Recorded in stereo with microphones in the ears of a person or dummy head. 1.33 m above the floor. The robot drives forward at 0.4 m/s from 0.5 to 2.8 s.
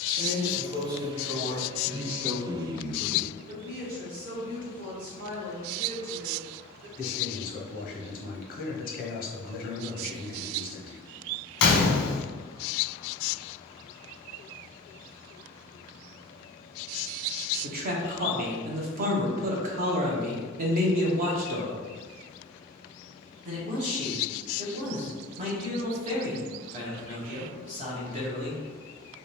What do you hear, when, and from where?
0.2 s a drawer: 25° right (ahead or behind), 0.7 m; by 1.6 s 15° right (ahead or behind), 1.1 m
1.8 s a man speaking: 40° right (ahead or behind), 1.6 m; by 3.4 s 30° right (ahead or behind), 1.9 m
3.5 s a woman speaking: 80° right, 0.8 m
7.0 s a man speaking: 50° left (ahead or behind), 0.7 m
11.6 s a gunshot: 70° left (ahead or behind), 0.6 m
17.6 s a man speaking: 45° right (ahead or behind), 0.6 m
23.4 s a man speaking: 35° right (ahead or behind), 0.8 m